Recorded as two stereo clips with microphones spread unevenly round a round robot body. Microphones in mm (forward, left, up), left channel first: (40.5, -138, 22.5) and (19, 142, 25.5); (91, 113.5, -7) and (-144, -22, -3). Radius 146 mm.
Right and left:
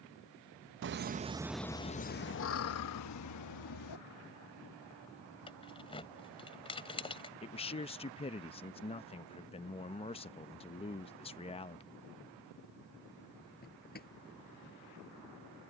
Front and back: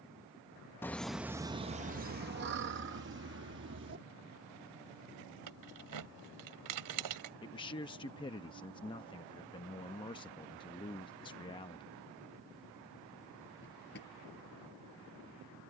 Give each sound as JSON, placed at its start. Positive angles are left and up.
{"t": 0.8, "sound": "laughter", "azimuth_deg": 110}
{"t": 5.5, "sound": "keys jangling", "azimuth_deg": -160}
{"t": 7.4, "sound": "a man speaking", "azimuth_deg": -30}
{"t": 13.6, "sound": "a drawer", "azimuth_deg": -30}